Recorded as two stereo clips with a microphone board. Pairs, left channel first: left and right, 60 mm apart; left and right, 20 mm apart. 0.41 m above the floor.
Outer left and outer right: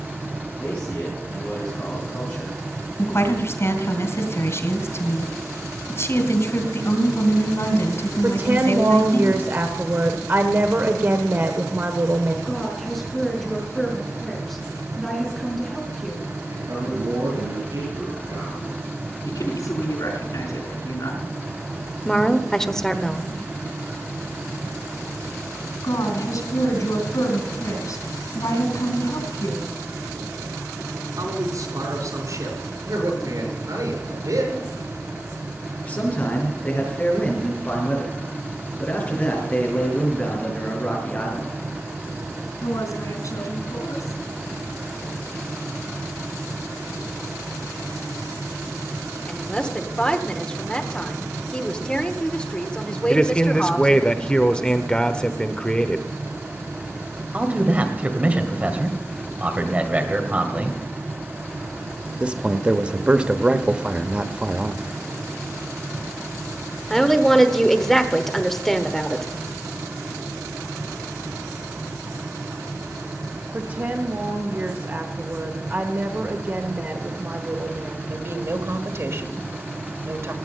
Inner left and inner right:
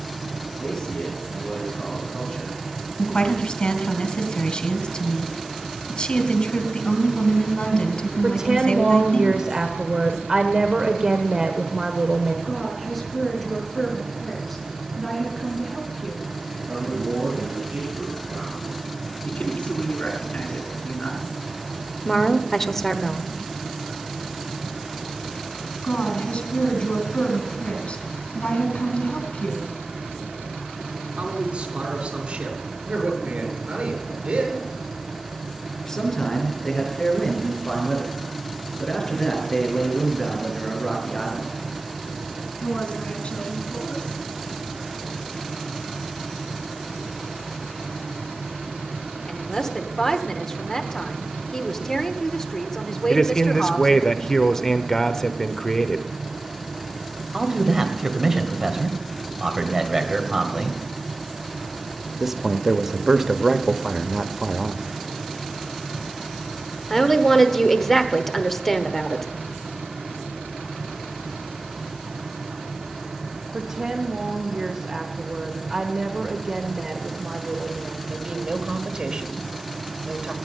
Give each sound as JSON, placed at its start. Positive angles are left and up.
{"t": 0.6, "sound": "a man speaking", "side_deg": 30, "distance_m": 4.0}
{"t": 3.0, "sound": "a woman speaking", "side_deg": 50, "distance_m": 2.5}
{"t": 8.2, "sound": "a woman speaking", "side_deg": -40, "distance_m": 1.1}
{"t": 12.4, "sound": "a woman speaking", "side_deg": 5, "distance_m": 5.0}
{"t": 16.5, "sound": "a man speaking", "side_deg": -80, "distance_m": 5.5}
{"t": 19.2, "sound": "a man speaking", "side_deg": 75, "distance_m": 4.5}
{"t": 22.1, "sound": "a woman speaking", "side_deg": 10, "distance_m": 0.9}
{"t": 25.8, "sound": "a woman speaking", "side_deg": 70, "distance_m": 4.0}
{"t": 31.2, "sound": "a man speaking", "side_deg": -75, "distance_m": 3.5}
{"t": 32.9, "sound": "a man speaking", "side_deg": -80, "distance_m": 6.0}
{"t": 35.8, "sound": "a man speaking", "side_deg": 30, "distance_m": 5.0}
{"t": 42.6, "sound": "a woman speaking", "side_deg": 65, "distance_m": 3.5}
{"t": 49.3, "sound": "a woman speaking", "side_deg": 20, "distance_m": 1.3}
{"t": 53.1, "sound": "a man speaking", "side_deg": 15, "distance_m": 0.9}
{"t": 57.3, "sound": "a man speaking", "side_deg": -25, "distance_m": 2.0}
{"t": 62.2, "sound": "a man speaking", "side_deg": -20, "distance_m": 1.0}
{"t": 66.9, "sound": "a woman speaking", "side_deg": 5, "distance_m": 1.0}
{"t": 73.5, "sound": "a woman speaking", "side_deg": -40, "distance_m": 1.2}
{"t": 78.1, "sound": "a woman speaking", "side_deg": -50, "distance_m": 1.5}